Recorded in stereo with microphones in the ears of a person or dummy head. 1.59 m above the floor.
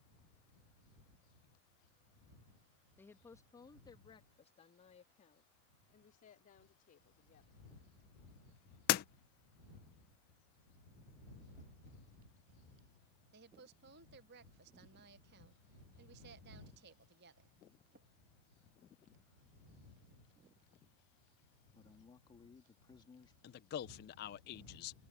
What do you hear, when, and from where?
3.0 s a woman speaking: 5° left (ahead or behind); by 7.7 s 50° left (ahead or behind)
8.9 s a door slam: 50° left (ahead or behind)
13.3 s a woman speaking: 60° right (ahead or behind)
17.9 s tapping: 60° right (ahead or behind)
21.8 s a man speaking: 20° left (ahead or behind)
23.4 s a man speaking: 65° left (ahead or behind)